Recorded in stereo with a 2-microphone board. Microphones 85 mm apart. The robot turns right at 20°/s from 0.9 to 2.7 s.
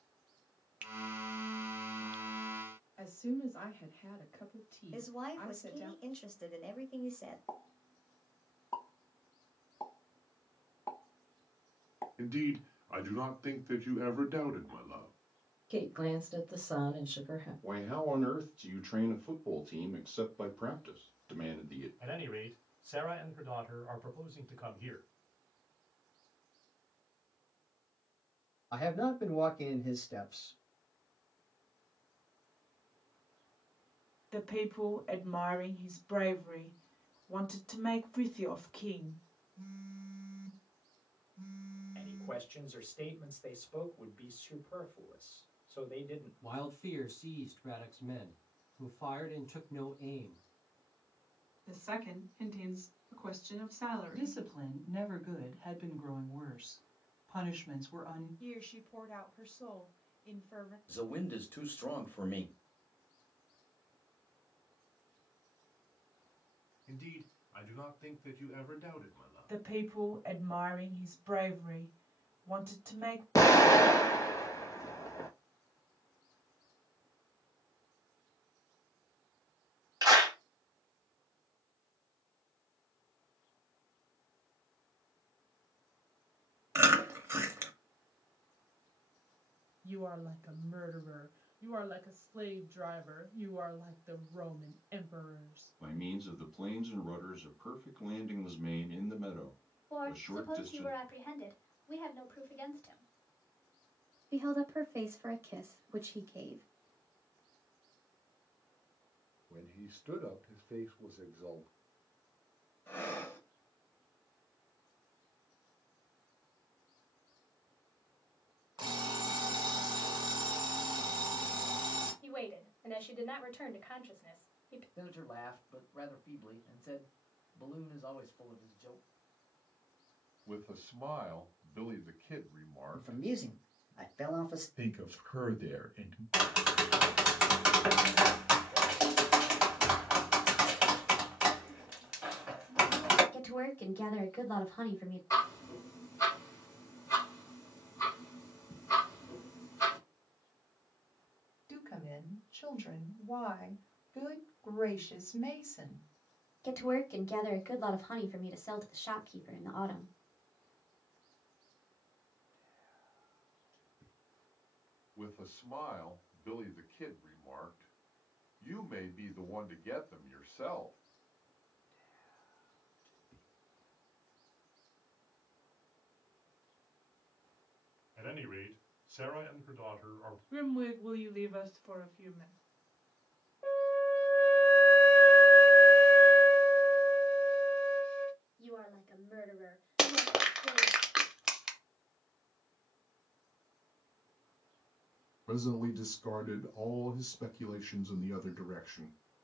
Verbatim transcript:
As soon as I had had a cup of tea, his wife I was keenly interested in everything he said. Indeed, I do not think that you ever doubted my love. Kate glanced at the son and shook her head. Why, how on earth do you train a football team except by practice? Demanded the idiot. At any rate, Sarah and her daughter are proposing to come here. I have not been walking in his steps. The people, admiring his bravery, wanted to make Frithiof king. Any questions or statements they spoke would be superfluous, so they didn't. Wild fear seized Braddock's men, who fired and took no aim. The second contains a question of salary. Discipline, never good, had been growing worse. Punishments were un... Here she poured out her soul in fervent... The wind is too strong for me. Indeed, I do not think that you ever doubted my love. The people, admiring his bravery, wanted to make... You are like a murderer. You are like a slave driver. You are like the Roman emperors. By means of the planes and rudders, a perfect landing was made in the meadow. Lord, suppose distant... he were apprehended. We have no proof against him. She held up her face for a kiss, which he gave. When he stood up, his face was exultant. He waited, and as she did not return to consciousness, he... The senator laughed, but rather feebly, and said, Balloon is always full of his joke. With a smile, Billy the Kid remarked, From musing, I fell off a... Think of her there, and... Get to work and gather a good lot of honey for me. Come in, children. Why? Good gracious, Mason. Get to work and gather a good lot of honey for me to sell to the shopkeeper in the autumn. With a smile, Billy the Kid remarked, You may be the one to get them yourself. At any rate, Sarah and her daughter are... Grimwig, will you leave us for a few minutes? You are like a murderer. You are like a slave. Presently discarded all his speculations in the other direction.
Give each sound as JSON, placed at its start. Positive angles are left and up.
{"t": 0.8, "sound": "a finger snap", "side_deg": -20, "distance_m": 0.7}
{"t": 3.0, "sound": "a woman speaking", "side_deg": 30, "distance_m": 1.6}
{"t": 4.9, "sound": "a woman speaking", "side_deg": 10, "distance_m": 0.9}
{"t": 7.5, "sound": "a pop", "side_deg": 35, "distance_m": 0.6}
{"t": 12.2, "sound": "a man speaking", "side_deg": -35, "distance_m": 1.4}
{"t": 15.7, "sound": "a woman speaking", "side_deg": -15, "distance_m": 0.9}
{"t": 17.6, "sound": "a man speaking", "side_deg": -10, "distance_m": 1.0}
{"t": 22.0, "sound": "a man speaking", "side_deg": -20, "distance_m": 2.5}
{"t": 28.7, "sound": "a man speaking", "side_deg": 45, "distance_m": 1.4}
{"t": 34.3, "sound": "a woman speaking", "side_deg": 10, "distance_m": 1.2}
{"t": 39.6, "sound": "a phone buzzing", "side_deg": -20, "distance_m": 1.4}
{"t": 42.0, "sound": "a man speaking", "side_deg": 20, "distance_m": 1.5}
{"t": 46.4, "sound": "a man speaking", "side_deg": 35, "distance_m": 1.9}
{"t": 51.7, "sound": "a woman speaking", "side_deg": -25, "distance_m": 1.8}
{"t": 54.1, "sound": "a woman speaking", "side_deg": -15, "distance_m": 2.0}
{"t": 58.4, "sound": "a woman speaking", "side_deg": 10, "distance_m": 1.0}
{"t": 60.9, "sound": "a man speaking", "side_deg": 25, "distance_m": 0.9}
{"t": 66.9, "sound": "a man speaking", "side_deg": 35, "distance_m": 2.0}
{"t": 69.5, "sound": "a woman speaking", "side_deg": -25, "distance_m": 2.0}
{"t": 73.3, "sound": "an explosion", "side_deg": 45, "distance_m": 0.8}
{"t": 80.0, "sound": "a clap", "side_deg": -50, "distance_m": 1.8}
{"t": 86.8, "sound": "chewing", "side_deg": -30, "distance_m": 0.7}
{"t": 89.8, "sound": "a woman speaking", "side_deg": -30, "distance_m": 1.0}
{"t": 95.8, "sound": "a man speaking", "side_deg": -5, "distance_m": 2.0}
{"t": 99.9, "sound": "a woman speaking", "side_deg": 25, "distance_m": 1.3}
{"t": 104.3, "sound": "a woman speaking", "side_deg": -30, "distance_m": 1.1}
{"t": 109.5, "sound": "a man speaking", "side_deg": -20, "distance_m": 0.9}
{"t": 112.9, "sound": "breathing", "side_deg": 30, "distance_m": 0.8}
{"t": 118.8, "sound": "an alarm clock", "side_deg": -65, "distance_m": 1.6}
{"t": 122.2, "sound": "a woman speaking", "side_deg": 20, "distance_m": 1.1}
{"t": 125.0, "sound": "a man speaking", "side_deg": 35, "distance_m": 1.1}
{"t": 130.5, "sound": "a man speaking", "side_deg": -20, "distance_m": 1.1}
{"t": 132.9, "sound": "a man speaking", "side_deg": -5, "distance_m": 1.0}
{"t": 134.8, "sound": "a man speaking", "side_deg": -20, "distance_m": 0.9}
{"t": 136.3, "sound": "tapping", "side_deg": -15, "distance_m": 2.0}
{"t": 143.3, "sound": "a woman speaking", "side_deg": 25, "distance_m": 1.5}
{"t": 145.3, "sound": "ticking", "side_deg": 40, "distance_m": 1.4}
{"t": 151.7, "sound": "a woman speaking", "side_deg": 35, "distance_m": 1.5}
{"t": 156.6, "sound": "a woman speaking", "side_deg": 35, "distance_m": 1.1}
{"t": 162.5, "sound": "whispering", "side_deg": -35, "distance_m": 1.2}
{"t": 165.2, "sound": "a man speaking", "side_deg": 25, "distance_m": 0.9}
{"t": 171.9, "sound": "whispering", "side_deg": 20, "distance_m": 1.0}
{"t": 178.2, "sound": "a man speaking", "side_deg": -20, "distance_m": 2.0}
{"t": 180.5, "sound": "a woman speaking", "side_deg": -5, "distance_m": 1.1}
{"t": 183.6, "sound": "a flute", "side_deg": 15, "distance_m": 0.7}
{"t": 188.6, "sound": "a woman speaking", "side_deg": 15, "distance_m": 1.5}
{"t": 190.0, "sound": "crushing", "side_deg": -5, "distance_m": 0.6}
{"t": 195.5, "sound": "a man speaking", "side_deg": 45, "distance_m": 1.8}